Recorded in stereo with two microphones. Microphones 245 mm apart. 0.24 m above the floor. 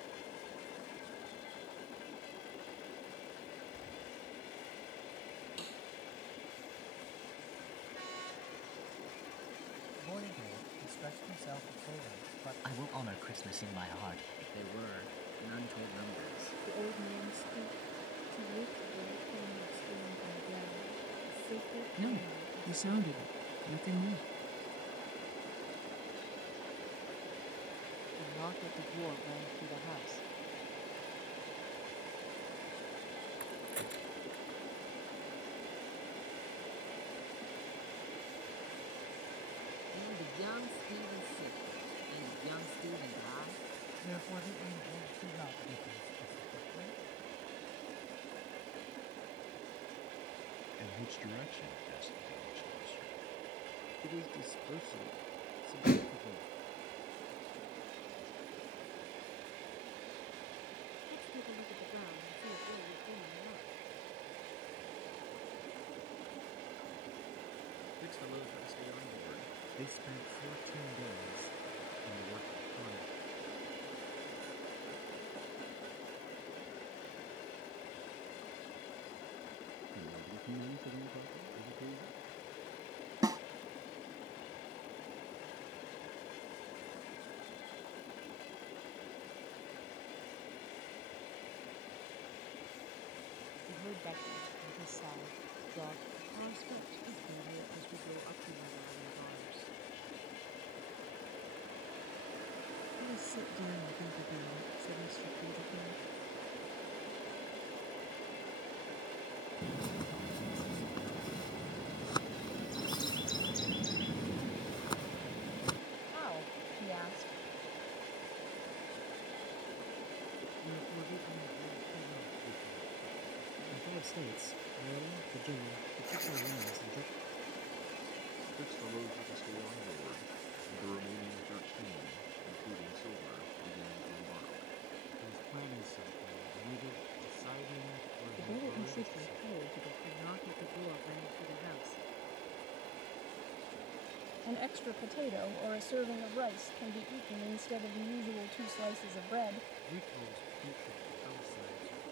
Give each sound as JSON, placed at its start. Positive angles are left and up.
{"t": 3.7, "sound": "a bird", "side_deg": 35}
{"t": 5.6, "sound": "a snare drum", "side_deg": 80}
{"t": 10.0, "sound": "a man speaking", "side_deg": 15}
{"t": 12.6, "sound": "a man speaking", "side_deg": -5}
{"t": 14.5, "sound": "a man speaking", "side_deg": 65}
{"t": 16.7, "sound": "a woman speaking", "side_deg": -30}
{"t": 22.0, "sound": "a woman speaking", "side_deg": -45}
{"t": 28.2, "sound": "a woman speaking", "side_deg": 15}
{"t": 33.4, "sound": "a crack", "side_deg": -45}
{"t": 39.9, "sound": "a man speaking", "side_deg": -75}
{"t": 44.0, "sound": "a man speaking", "side_deg": 10}
{"t": 50.8, "sound": "a man speaking", "side_deg": -45}
{"t": 54.0, "sound": "a man speaking", "side_deg": -20}
{"t": 55.8, "sound": "a thud", "side_deg": 40}
{"t": 61.1, "sound": "a woman speaking", "side_deg": -75}
{"t": 68.0, "sound": "a man speaking", "side_deg": -60}
{"t": 69.8, "sound": "a man speaking", "side_deg": -10}
{"t": 80.0, "sound": "a man speaking", "side_deg": -80}
{"t": 83.2, "sound": "a snare drum", "side_deg": -15}
{"t": 93.7, "sound": "a woman speaking", "side_deg": -10}
{"t": 96.2, "sound": "a woman speaking", "side_deg": -65}
{"t": 103.0, "sound": "a woman speaking", "side_deg": -55}
{"t": 109.6, "sound": "a bird", "side_deg": 15}
{"t": 116.1, "sound": "a woman speaking", "side_deg": 15}
{"t": 120.6, "sound": "a man speaking", "side_deg": 65}
{"t": 123.7, "sound": "a man speaking", "side_deg": -30}
{"t": 126.0, "sound": "writing", "side_deg": 10}
{"t": 128.6, "sound": "a man speaking", "side_deg": -15}
{"t": 135.2, "sound": "a man speaking", "side_deg": -25}
{"t": 138.4, "sound": "a woman speaking", "side_deg": 40}
{"t": 140.0, "sound": "a woman speaking", "side_deg": -55}
{"t": 144.4, "sound": "a woman speaking", "side_deg": -20}
{"t": 149.9, "sound": "a man speaking", "side_deg": -50}